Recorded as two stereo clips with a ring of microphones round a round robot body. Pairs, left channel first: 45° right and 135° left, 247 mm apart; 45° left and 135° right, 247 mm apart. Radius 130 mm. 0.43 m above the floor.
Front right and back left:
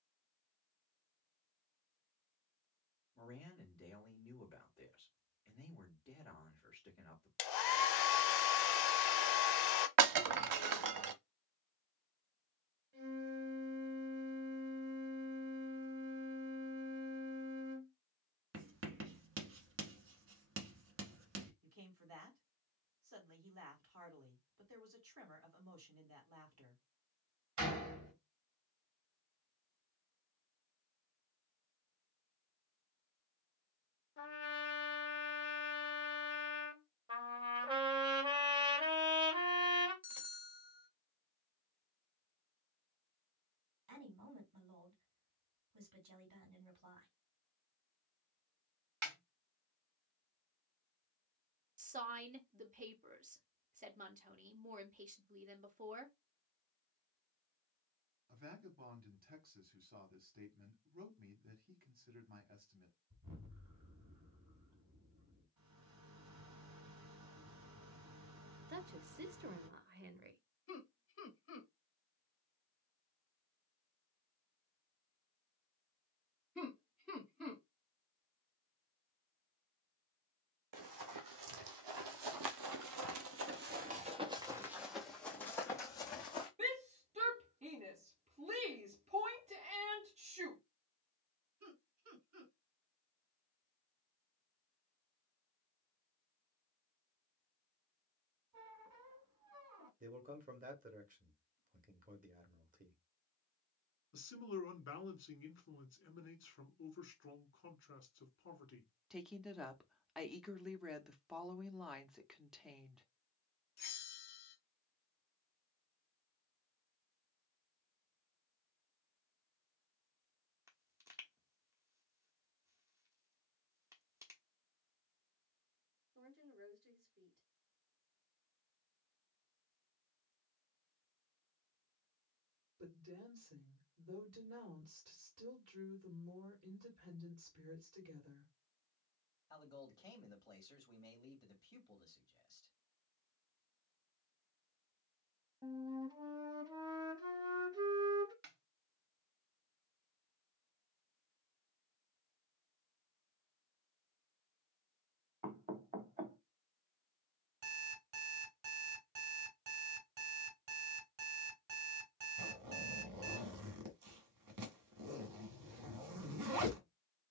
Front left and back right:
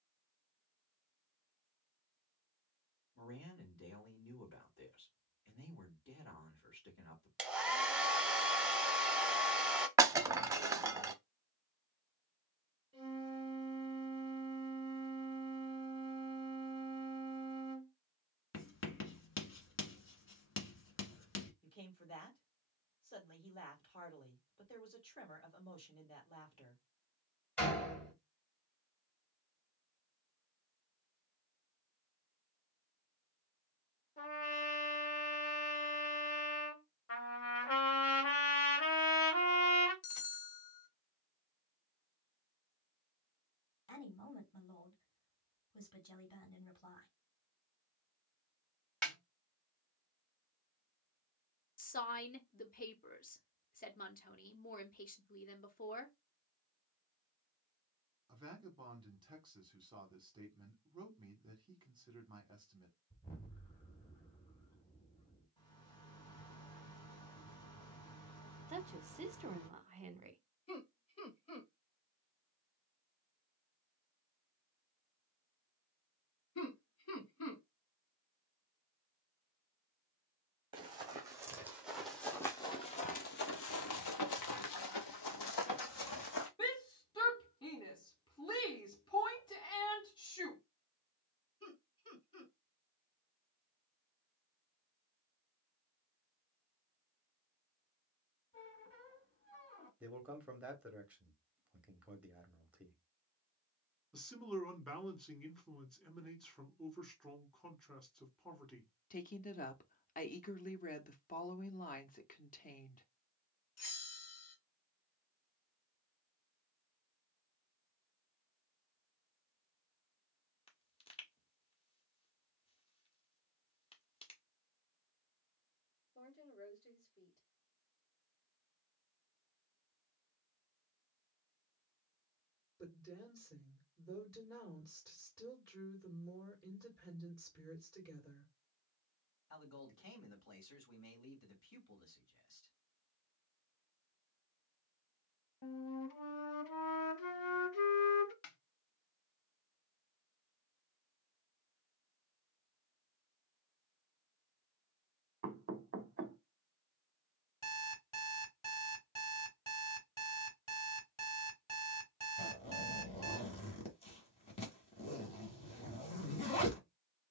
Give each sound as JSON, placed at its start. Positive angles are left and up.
{"t": 3.1, "sound": "a man speaking", "azimuth_deg": 20, "distance_m": 2.0}
{"t": 7.4, "sound": "a hair dryer", "azimuth_deg": -50, "distance_m": 0.7}
{"t": 10.0, "sound": "breaking glass", "azimuth_deg": 145, "distance_m": 0.7}
{"t": 12.9, "sound": "a flute", "azimuth_deg": 155, "distance_m": 2.5}
{"t": 18.5, "sound": "writing", "azimuth_deg": 90, "distance_m": 1.1}
{"t": 21.6, "sound": "a man speaking", "azimuth_deg": 115, "distance_m": 2.5}
{"t": 27.6, "sound": "a door slam", "azimuth_deg": 130, "distance_m": 3.0}
{"t": 34.2, "sound": "a trumpet", "azimuth_deg": -10, "distance_m": 1.6}
{"t": 37.1, "sound": "a trumpet", "azimuth_deg": 65, "distance_m": 2.0}
{"t": 40.0, "sound": "a bell", "azimuth_deg": 55, "distance_m": 1.1}
{"t": 43.9, "sound": "a woman speaking", "azimuth_deg": 120, "distance_m": 3.0}
{"t": 49.0, "sound": "a snare drum", "azimuth_deg": 130, "distance_m": 2.5}
{"t": 51.8, "sound": "a woman speaking", "azimuth_deg": 90, "distance_m": 1.1}
{"t": 58.3, "sound": "a man speaking", "azimuth_deg": 160, "distance_m": 1.7}
{"t": 63.1, "sound": "an explosion", "azimuth_deg": 125, "distance_m": 3.0}
{"t": 65.6, "sound": "a rattle", "azimuth_deg": 115, "distance_m": 3.0}
{"t": 68.7, "sound": "a woman speaking", "azimuth_deg": 170, "distance_m": 1.0}
{"t": 70.7, "sound": "laughter", "azimuth_deg": -20, "distance_m": 2.0}
{"t": 76.5, "sound": "laughter", "azimuth_deg": 45, "distance_m": 1.8}
{"t": 80.7, "sound": "running footsteps", "azimuth_deg": 155, "distance_m": 1.6}
{"t": 86.6, "sound": "a shout", "azimuth_deg": 100, "distance_m": 1.4}
{"t": 91.6, "sound": "laughter", "azimuth_deg": 120, "distance_m": 3.0}
{"t": 98.5, "sound": "a squeak", "azimuth_deg": 115, "distance_m": 2.5}
{"t": 100.0, "sound": "a man speaking", "azimuth_deg": 145, "distance_m": 1.5}
{"t": 104.1, "sound": "a man speaking", "azimuth_deg": -40, "distance_m": 1.8}
{"t": 109.1, "sound": "a woman speaking", "azimuth_deg": 50, "distance_m": 0.8}
{"t": 113.8, "sound": "a bell", "azimuth_deg": 10, "distance_m": 1.3}
{"t": 120.7, "sound": "a pop", "azimuth_deg": 70, "distance_m": 1.3}
{"t": 126.2, "sound": "a woman speaking", "azimuth_deg": 105, "distance_m": 2.0}
{"t": 132.8, "sound": "a woman speaking", "azimuth_deg": 120, "distance_m": 3.0}
{"t": 139.5, "sound": "a man speaking", "azimuth_deg": 30, "distance_m": 2.0}
{"t": 145.6, "sound": "a flute", "azimuth_deg": 60, "distance_m": 0.7}
{"t": 148.4, "sound": "a snare drum", "azimuth_deg": 85, "distance_m": 0.8}
{"t": 155.4, "sound": "knocking", "azimuth_deg": 180, "distance_m": 1.0}
{"t": 157.6, "sound": "an alarm clock", "azimuth_deg": 120, "distance_m": 3.0}
{"t": 162.4, "sound": "a zipper", "azimuth_deg": 115, "distance_m": 1.5}